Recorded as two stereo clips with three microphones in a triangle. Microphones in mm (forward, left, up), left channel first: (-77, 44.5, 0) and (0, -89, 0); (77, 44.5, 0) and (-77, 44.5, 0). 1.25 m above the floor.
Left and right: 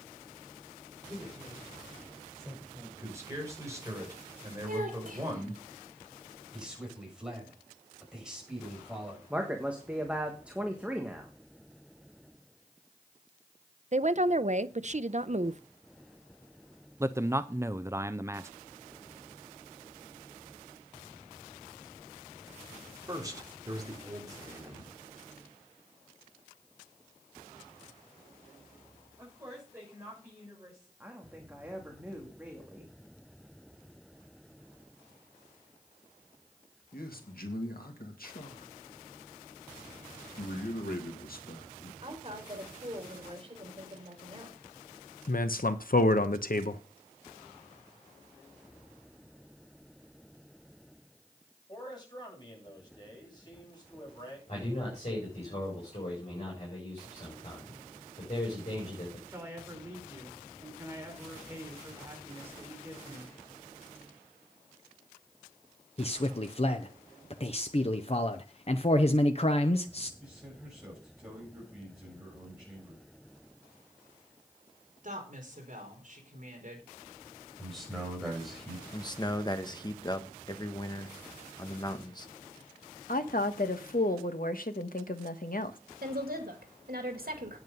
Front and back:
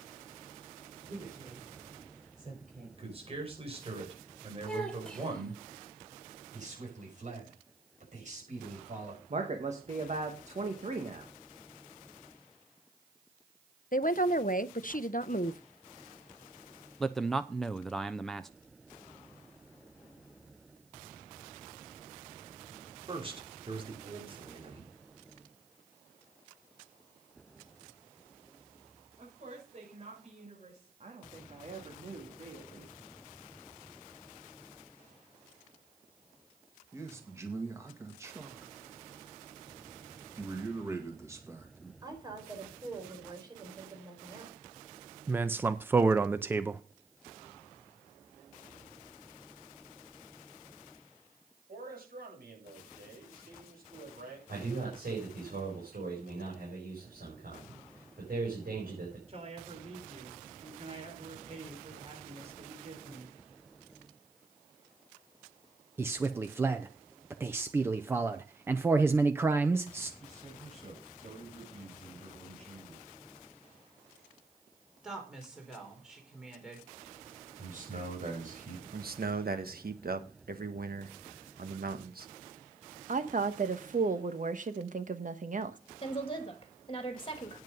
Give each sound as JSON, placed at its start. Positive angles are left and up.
{"t": 1.1, "sound": "a woman speaking", "azimuth_deg": -135, "distance_m": 5.5}
{"t": 3.0, "sound": "a man speaking", "azimuth_deg": -130, "distance_m": 5.5}
{"t": 4.7, "sound": "a child speaking", "azimuth_deg": -85, "distance_m": 2.5}
{"t": 6.5, "sound": "a man speaking", "azimuth_deg": -145, "distance_m": 6.0}
{"t": 9.3, "sound": "a man speaking", "azimuth_deg": -140, "distance_m": 1.6}
{"t": 13.9, "sound": "a woman speaking", "azimuth_deg": -25, "distance_m": 0.5}
{"t": 17.0, "sound": "a man speaking", "azimuth_deg": -80, "distance_m": 0.5}
{"t": 23.1, "sound": "a man speaking", "azimuth_deg": -125, "distance_m": 3.0}
{"t": 29.2, "sound": "a woman speaking", "azimuth_deg": -135, "distance_m": 6.5}
{"t": 31.0, "sound": "a woman speaking", "azimuth_deg": -140, "distance_m": 1.9}
{"t": 36.9, "sound": "a man speaking", "azimuth_deg": 110, "distance_m": 2.0}
{"t": 42.0, "sound": "a woman speaking", "azimuth_deg": -115, "distance_m": 4.0}
{"t": 45.3, "sound": "a man speaking", "azimuth_deg": 105, "distance_m": 0.6}
{"t": 51.7, "sound": "a man speaking", "azimuth_deg": 180, "distance_m": 7.0}
{"t": 54.5, "sound": "a man speaking", "azimuth_deg": 170, "distance_m": 5.0}
{"t": 59.3, "sound": "a man speaking", "azimuth_deg": -135, "distance_m": 4.0}
{"t": 66.0, "sound": "a man speaking", "azimuth_deg": 115, "distance_m": 0.7}
{"t": 70.2, "sound": "a man speaking", "azimuth_deg": -130, "distance_m": 7.0}
{"t": 75.0, "sound": "a woman speaking", "azimuth_deg": -95, "distance_m": 4.5}
{"t": 77.6, "sound": "a man speaking", "azimuth_deg": -150, "distance_m": 6.0}
{"t": 78.9, "sound": "a man speaking", "azimuth_deg": -175, "distance_m": 1.3}
{"t": 83.1, "sound": "a woman speaking", "azimuth_deg": 145, "distance_m": 1.1}
{"t": 86.0, "sound": "a woman speaking", "azimuth_deg": -55, "distance_m": 2.5}